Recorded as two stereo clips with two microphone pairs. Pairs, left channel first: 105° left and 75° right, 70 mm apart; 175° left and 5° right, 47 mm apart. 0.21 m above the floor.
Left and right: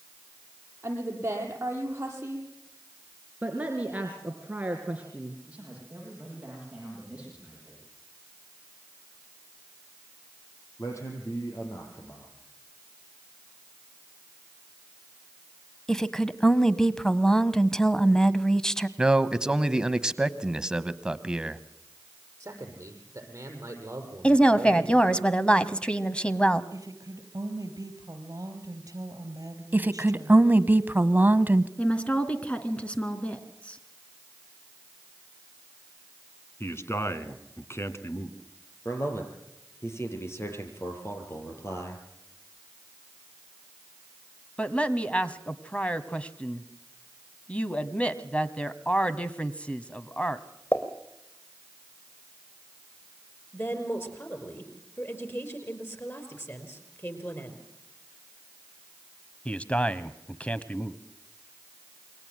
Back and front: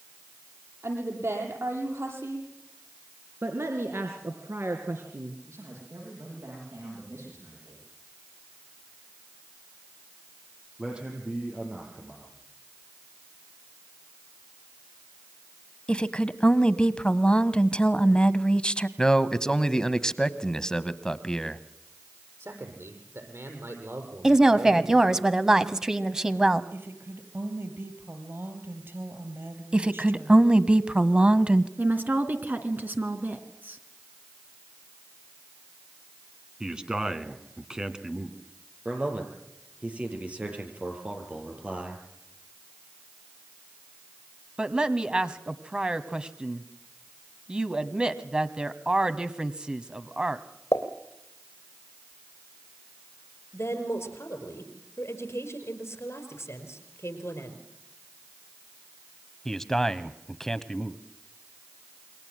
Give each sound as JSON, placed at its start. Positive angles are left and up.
{"t": 0.8, "sound": "a woman speaking", "azimuth_deg": -15, "distance_m": 8.0}
{"t": 3.4, "sound": "a man speaking", "azimuth_deg": -5, "distance_m": 3.0}
{"t": 5.5, "sound": "a man speaking", "azimuth_deg": 0, "distance_m": 10.0}
{"t": 10.8, "sound": "a man speaking", "azimuth_deg": 65, "distance_m": 8.0}
{"t": 15.9, "sound": "a woman speaking", "azimuth_deg": 175, "distance_m": 1.0}
{"t": 19.0, "sound": "a man speaking", "azimuth_deg": -130, "distance_m": 1.0}
{"t": 22.4, "sound": "a man speaking", "azimuth_deg": -25, "distance_m": 6.5}
{"t": 24.2, "sound": "a woman speaking", "azimuth_deg": 55, "distance_m": 1.2}
{"t": 26.7, "sound": "a woman speaking", "azimuth_deg": -35, "distance_m": 4.0}
{"t": 29.7, "sound": "a woman speaking", "azimuth_deg": -45, "distance_m": 1.0}
{"t": 31.8, "sound": "a woman speaking", "azimuth_deg": 35, "distance_m": 2.5}
{"t": 36.6, "sound": "a man speaking", "azimuth_deg": 65, "distance_m": 2.0}
{"t": 38.9, "sound": "a man speaking", "azimuth_deg": 55, "distance_m": 6.0}
{"t": 44.6, "sound": "a man speaking", "azimuth_deg": 50, "distance_m": 1.4}
{"t": 50.7, "sound": "a pop", "azimuth_deg": 170, "distance_m": 3.5}
{"t": 53.5, "sound": "a woman speaking", "azimuth_deg": 160, "distance_m": 5.0}
{"t": 59.5, "sound": "a man speaking", "azimuth_deg": 120, "distance_m": 0.9}